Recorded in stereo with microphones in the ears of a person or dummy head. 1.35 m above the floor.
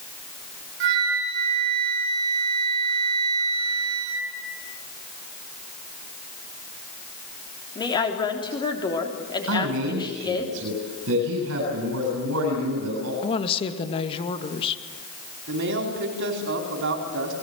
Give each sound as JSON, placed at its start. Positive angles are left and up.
{"t": 0.8, "sound": "a flute", "side_deg": -60, "distance_m": 4.0}
{"t": 7.8, "sound": "a woman speaking", "side_deg": 25, "distance_m": 3.5}
{"t": 9.5, "sound": "a man speaking", "side_deg": -85, "distance_m": 7.5}
{"t": 13.2, "sound": "a woman speaking", "side_deg": 30, "distance_m": 2.0}
{"t": 15.5, "sound": "a man speaking", "side_deg": -65, "distance_m": 4.5}